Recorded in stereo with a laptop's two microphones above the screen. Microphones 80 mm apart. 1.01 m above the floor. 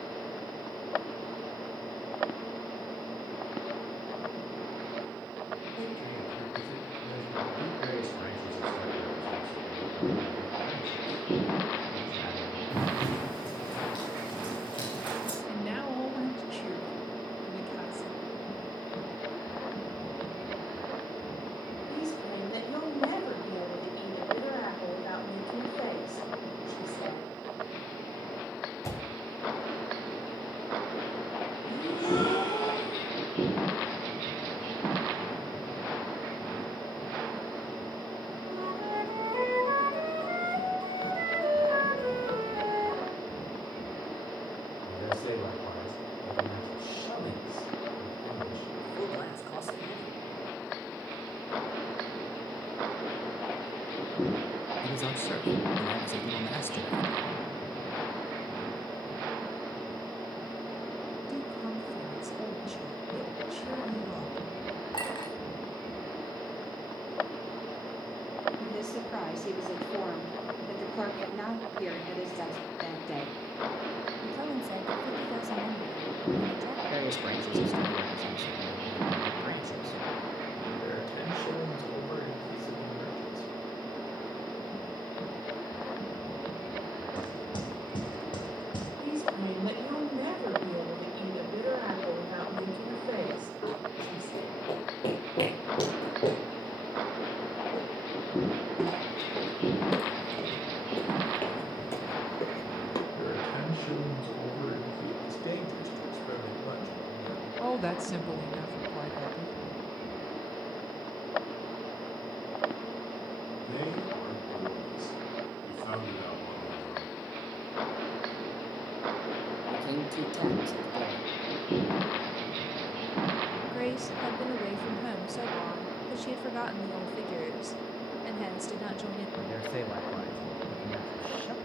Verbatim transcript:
And now all went cheerful in the castle. Please claim that you'll never be able to eat a bitter apple without making a face, she said. It was on surf, and that was a little master. Deep confidence won't you? It will cheer you up. To his surprise, he was informed that the clerk had not appeared at his desk that day. McClellan said that fifty thousand men various branches of state representation branches. There are ten shillings over in case of emergency. Please claim that you'll never be able to eat a bitter apple without making a face, she said. There are ten shillings over in it's dangerous to experiment much. Oh, that's simple enough, replied Happy. They are boys. We found it out one more. It came two times a day. Grace had been away from home so long that she had forgotten the old figures, and hence did not join in. There say likewise.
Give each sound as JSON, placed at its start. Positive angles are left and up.
{"t": 5.8, "sound": "a man speaking", "side_deg": 85, "distance_m": 6.5}
{"t": 7.8, "sound": "a man speaking", "side_deg": 65, "distance_m": 4.0}
{"t": 12.7, "sound": "running footsteps", "side_deg": 75, "distance_m": 7.0}
{"t": 15.5, "sound": "a woman speaking", "side_deg": 0, "distance_m": 1.7}
{"t": 21.9, "sound": "a woman speaking", "side_deg": 55, "distance_m": 7.0}
{"t": 28.8, "sound": "a door slam", "side_deg": 40, "distance_m": 4.0}
{"t": 31.6, "sound": "a gasp", "side_deg": 85, "distance_m": 8.5}
{"t": 38.5, "sound": "a flute", "side_deg": -80, "distance_m": 4.5}
{"t": 44.9, "sound": "a man speaking", "side_deg": 75, "distance_m": 10.0}
{"t": 48.8, "sound": "a man speaking", "side_deg": 35, "distance_m": 3.5}
{"t": 54.8, "sound": "a man speaking", "side_deg": 30, "distance_m": 1.0}
{"t": 61.3, "sound": "a woman speaking", "side_deg": -5, "distance_m": 1.5}
{"t": 64.9, "sound": "a clink", "side_deg": 75, "distance_m": 5.5}
{"t": 68.6, "sound": "a woman speaking", "side_deg": 10, "distance_m": 2.5}
{"t": 74.2, "sound": "a woman speaking", "side_deg": -45, "distance_m": 1.8}
{"t": 76.9, "sound": "a man speaking", "side_deg": -50, "distance_m": 1.7}
{"t": 80.8, "sound": "a man speaking", "side_deg": 50, "distance_m": 5.0}
{"t": 87.2, "sound": "knocking", "side_deg": 70, "distance_m": 4.0}
{"t": 89.0, "sound": "a woman speaking", "side_deg": -70, "distance_m": 5.0}
{"t": 93.3, "sound": "running footsteps", "side_deg": 80, "distance_m": 7.5}
{"t": 98.8, "sound": "footsteps", "side_deg": -10, "distance_m": 2.5}
{"t": 103.2, "sound": "a man speaking", "side_deg": 70, "distance_m": 8.0}
{"t": 105.2, "sound": "a man speaking", "side_deg": 45, "distance_m": 5.0}
{"t": 107.6, "sound": "a woman speaking", "side_deg": 0, "distance_m": 0.8}
{"t": 113.6, "sound": "a man speaking", "side_deg": 70, "distance_m": 8.0}
{"t": 119.7, "sound": "a man speaking", "side_deg": -55, "distance_m": 1.7}
{"t": 123.7, "sound": "a woman speaking", "side_deg": 0, "distance_m": 1.3}
{"t": 129.4, "sound": "a man speaking", "side_deg": 20, "distance_m": 0.8}